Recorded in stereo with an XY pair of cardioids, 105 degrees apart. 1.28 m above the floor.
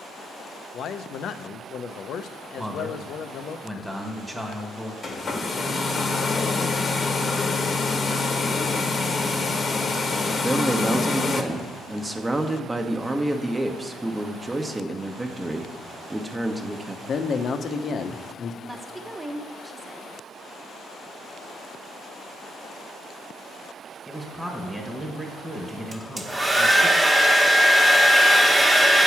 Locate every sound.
0.7 s a man speaking: 65° left, 0.6 m
2.6 s a man speaking: 5° right, 1.6 m
5.0 s a hair dryer: 35° left, 1.0 m
10.4 s a man speaking: 15° right, 1.0 m
17.1 s a man speaking: 50° left, 0.8 m
18.6 s a woman speaking: 15° right, 1.2 m
24.1 s a man speaking: 5° right, 1.7 m
25.9 s a hair dryer: 15° right, 1.3 m